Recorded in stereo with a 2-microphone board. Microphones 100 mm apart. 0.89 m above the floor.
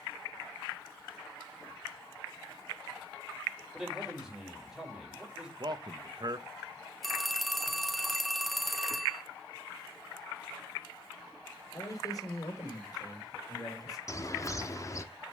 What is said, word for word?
But in heaven's name, tell me, what was welcome to her? I was facing the opening, so I'm ready to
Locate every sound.
3.7 s a man speaking: 5° right (ahead or behind), 4.5 m
5.6 s a man speaking: 50° right (ahead or behind), 0.8 m
7.0 s a phone ringing: centre (ahead or behind), 0.7 m
11.7 s a man speaking: 40° left (ahead or behind), 3 m
14.1 s a bird: 35° left (ahead or behind), 0.8 m